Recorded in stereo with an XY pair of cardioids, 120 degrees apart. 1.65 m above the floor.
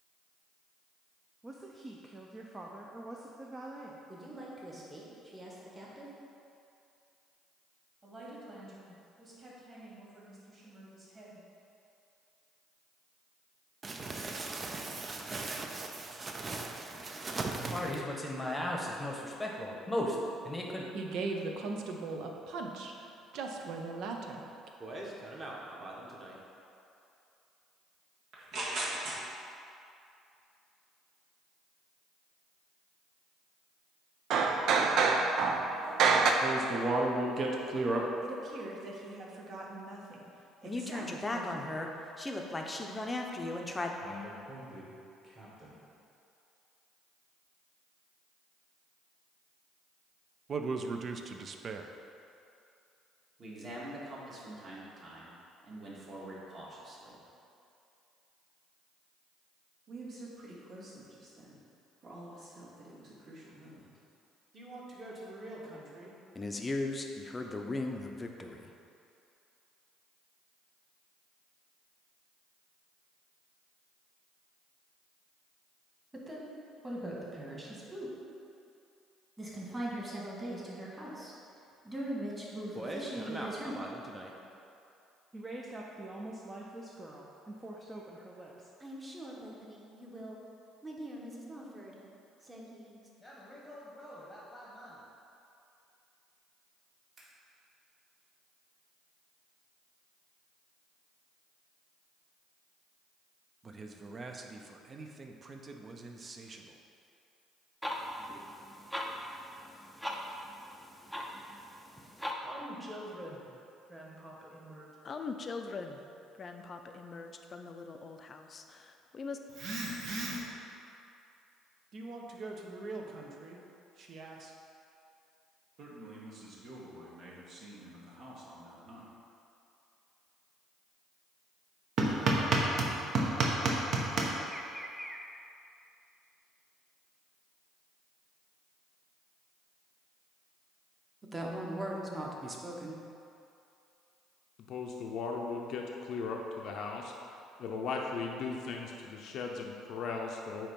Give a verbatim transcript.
Was it he killed your father, or was it the valet? Would you like to escape? She asked the captain. A lighted lantern was kept hanging over Mister Shimerda's head. Marty's what's in my house is most respectable. Most. And it could... He gave the constable a punch just when the latter... Boys, turn him out. I'll buy them tonight. Suppose the water won't get to clear up. It appeared that he had forgotten nothing. When you turned your back on her, she looked like she'd run after you and tried... I'm appointed captain. What was reduced to despair? We examined the compass from time to time and went forward cautiously. We observed pretty closely just then, for all of us felt that it was a crucial moment. Do you want to go to the real country? In his ears, he heard the ring of victory. But then, what about the parish's boo? This confined her several days to her house, during which Booth... Boys, turn him out. I'll buy them tonight. He raised up the almost lifeless girl and forced open her lips. I am sure, Bethany, you will. My dear Missus Lawford, said he. Down the Ringgold Road, about five miles. But his veracity for anything printed was insatiable. Children, Grandpapa emerged. Um, children, Grandpapa emerged from the little old house. We must... Do you want to go to the real country? She asked. Certainly Missus Gilroy may have seen him in the house on that night. But that one word was not to be spoken. Suppose the water will get clear up to the house. It'll likely do things to the sheds and corrals, though.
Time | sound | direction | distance
1.4 | a woman speaking | 20° right | 0.6 m
4.1 | a woman speaking | 15° right | 1.3 m
8.0 | a woman speaking | 30° right | 2.5 m
13.8 | crumpling | 30° right | 0.5 m
17.6 | a man speaking | 10° left | 1.0 m
20.9 | a woman speaking | 70° right | 0.8 m
24.8 | a man speaking | 25° right | 1.4 m
28.3 | tearing paper | 65° right | 1.7 m
34.3 | hammering | 65° right | 0.6 m
36.4 | a man speaking | 40° right | 0.9 m
38.2 | a woman speaking | 45° right | 1.3 m
40.6 | a man speaking | 15° left | 0.7 m
44.0 | a man speaking | 25° right | 1.6 m
50.5 | a man speaking | 40° right | 0.5 m
53.4 | a man speaking | 40° right | 1.8 m
59.9 | a woman speaking | 60° right | 2.5 m
64.5 | a man speaking | 30° right | 1.7 m
66.3 | a man speaking | 20° left | 0.6 m
76.1 | a woman speaking | 15° right | 1.8 m
79.4 | a woman speaking | 15° right | 1.8 m
82.8 | a man speaking | 15° right | 0.6 m
85.3 | a woman speaking | 15° right | 0.7 m
88.8 | a woman speaking | 15° right | 1.2 m
93.2 | a man speaking | 10° left | 1.1 m
97.2 | scissors | 40° right | 2 m
103.6 | a man speaking | 30° right | 0.7 m
107.8 | ticking | straight ahead | 0.6 m
112.4 | a woman speaking | 15° right | 1.4 m
115.0 | a woman speaking | 35° left | 0.5 m
119.5 | a phone buzzing | 60° right | 1.1 m
121.9 | a man speaking | 50° right | 1.0 m
125.8 | a man speaking | 55° right | 1.6 m
132.0 | hammering | 50° right | 1.0 m
134.5 | a bird | 5° right | 0.5 m
141.2 | a woman speaking | 15° right | 1.0 m
144.6 | a man speaking | 60° left | 0.6 m